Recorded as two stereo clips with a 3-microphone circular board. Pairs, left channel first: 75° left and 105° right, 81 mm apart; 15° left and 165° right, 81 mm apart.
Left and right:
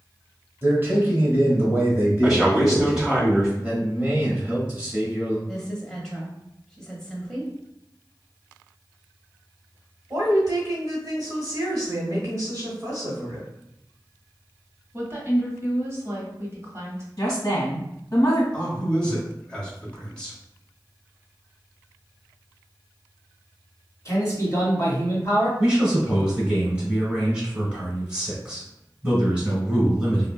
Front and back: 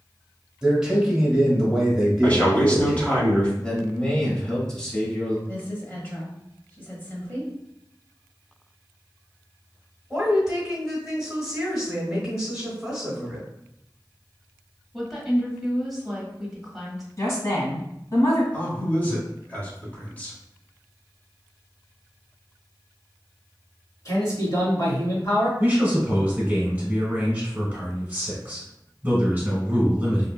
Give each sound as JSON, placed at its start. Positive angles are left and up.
{"t": 0.6, "sound": "a man speaking", "azimuth_deg": -95, "distance_m": 1.1}
{"t": 2.2, "sound": "a man speaking", "azimuth_deg": -25, "distance_m": 1.4}
{"t": 3.6, "sound": "a man speaking", "azimuth_deg": -50, "distance_m": 1.0}
{"t": 5.5, "sound": "a woman speaking", "azimuth_deg": 0, "distance_m": 1.0}
{"t": 10.1, "sound": "a woman speaking", "azimuth_deg": -100, "distance_m": 1.5}
{"t": 14.9, "sound": "a woman speaking", "azimuth_deg": -80, "distance_m": 1.1}
{"t": 17.2, "sound": "a woman speaking", "azimuth_deg": 40, "distance_m": 1.4}
{"t": 18.5, "sound": "a man speaking", "azimuth_deg": 15, "distance_m": 1.3}
{"t": 24.1, "sound": "a man speaking", "azimuth_deg": 30, "distance_m": 1.8}
{"t": 25.6, "sound": "a man speaking", "azimuth_deg": -165, "distance_m": 1.3}